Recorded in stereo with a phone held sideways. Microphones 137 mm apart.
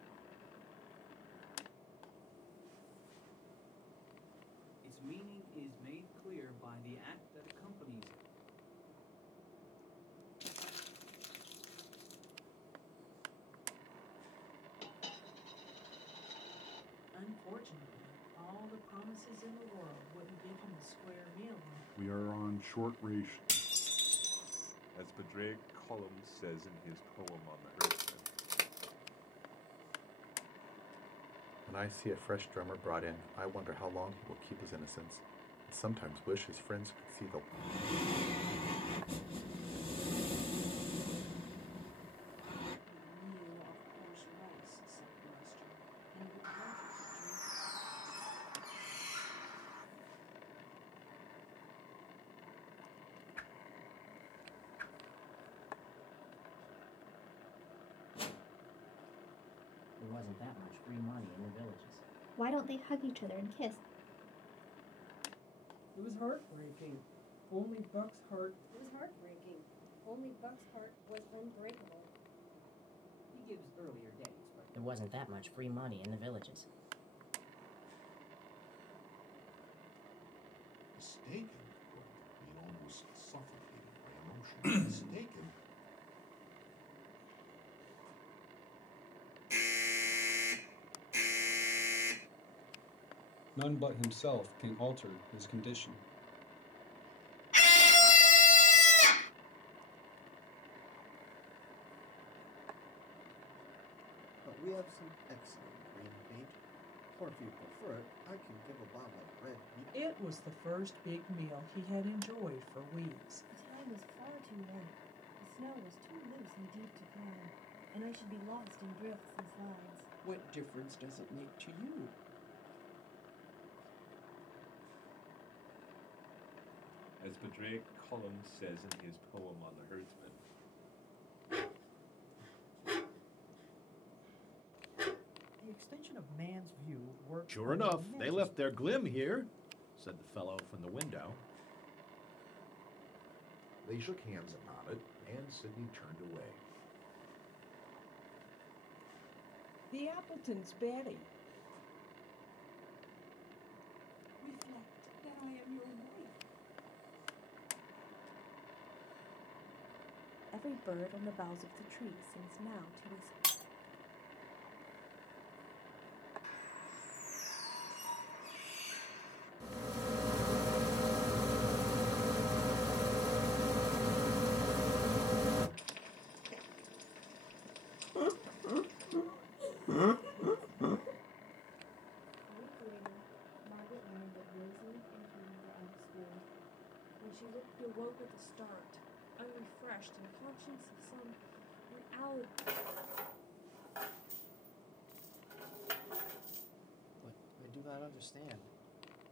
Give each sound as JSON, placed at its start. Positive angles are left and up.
{"t": 4.8, "sound": "a man speaking", "side_deg": 10, "distance_m": 1.8}
{"t": 10.4, "sound": "crumpling", "side_deg": 50, "distance_m": 0.6}
{"t": 14.8, "sound": "a dropped coin", "side_deg": 60, "distance_m": 3.0}
{"t": 17.1, "sound": "a woman speaking", "side_deg": 10, "distance_m": 2.0}
{"t": 22.0, "sound": "a man speaking", "side_deg": 15, "distance_m": 0.5}
{"t": 23.5, "sound": "dishes clattering", "side_deg": 60, "distance_m": 1.1}
{"t": 24.9, "sound": "a man speaking", "side_deg": 25, "distance_m": 0.6}
{"t": 27.8, "sound": "a crack", "side_deg": -30, "distance_m": 0.6}
{"t": 31.7, "sound": "a man speaking", "side_deg": -15, "distance_m": 0.6}
{"t": 37.5, "sound": "breathing", "side_deg": 40, "distance_m": 1.0}
{"t": 42.9, "sound": "a woman speaking", "side_deg": 65, "distance_m": 2.0}
{"t": 46.4, "sound": "a bird", "side_deg": -25, "distance_m": 1.6}
{"t": 53.4, "sound": "a whoosh", "side_deg": 15, "distance_m": 0.9}
{"t": 58.1, "sound": "a whoosh", "side_deg": 40, "distance_m": 0.7}
{"t": 60.0, "sound": "a man speaking", "side_deg": 40, "distance_m": 1.3}
{"t": 62.4, "sound": "a woman speaking", "side_deg": 55, "distance_m": 1.0}
{"t": 66.0, "sound": "a woman speaking", "side_deg": 70, "distance_m": 1.2}
{"t": 68.7, "sound": "a woman speaking", "side_deg": 65, "distance_m": 2.5}
{"t": 73.3, "sound": "a man speaking", "side_deg": 25, "distance_m": 2.0}
{"t": 74.8, "sound": "a man speaking", "side_deg": -40, "distance_m": 0.8}
{"t": 81.0, "sound": "a man speaking", "side_deg": 70, "distance_m": 1.8}
{"t": 84.6, "sound": "throat clearing", "side_deg": 20, "distance_m": 1.3}
{"t": 89.5, "sound": "an alarm", "side_deg": -20, "distance_m": 0.6}
{"t": 93.6, "sound": "a man speaking", "side_deg": 50, "distance_m": 0.8}
{"t": 97.5, "sound": "a scream", "side_deg": 65, "distance_m": 1.4}
{"t": 104.5, "sound": "a man speaking", "side_deg": 15, "distance_m": 1.1}
{"t": 109.9, "sound": "a woman speaking", "side_deg": -25, "distance_m": 1.0}
{"t": 113.5, "sound": "a woman speaking", "side_deg": -65, "distance_m": 0.6}
{"t": 120.2, "sound": "a woman speaking", "side_deg": 70, "distance_m": 1.2}
{"t": 127.2, "sound": "a man speaking", "side_deg": 80, "distance_m": 1.0}
{"t": 131.5, "sound": "a dog barking", "side_deg": -15, "distance_m": 2.0}
{"t": 135.6, "sound": "a man speaking", "side_deg": -15, "distance_m": 0.8}
{"t": 137.5, "sound": "a man speaking", "side_deg": 5, "distance_m": 0.6}
{"t": 143.8, "sound": "a man speaking", "side_deg": -10, "distance_m": 0.9}
{"t": 149.9, "sound": "a woman speaking", "side_deg": 50, "distance_m": 0.9}
{"t": 154.4, "sound": "a woman speaking", "side_deg": 55, "distance_m": 3.5}
{"t": 160.5, "sound": "a woman speaking", "side_deg": 20, "distance_m": 0.8}
{"t": 163.4, "sound": "breaking glass", "side_deg": -5, "distance_m": 2.0}
{"t": 166.4, "sound": "a bird", "side_deg": 60, "distance_m": 1.1}
{"t": 169.6, "sound": "a rattle", "side_deg": -25, "distance_m": 1.3}
{"t": 175.8, "sound": "frying", "side_deg": 75, "distance_m": 4.0}
{"t": 178.2, "sound": "laughter", "side_deg": 45, "distance_m": 0.5}
{"t": 182.5, "sound": "a woman speaking", "side_deg": 80, "distance_m": 2.0}
{"t": 187.8, "sound": "a woman speaking", "side_deg": 70, "distance_m": 0.8}
{"t": 192.6, "sound": "a rattle", "side_deg": -20, "distance_m": 1.2}
{"t": 197.2, "sound": "a man speaking", "side_deg": 30, "distance_m": 0.8}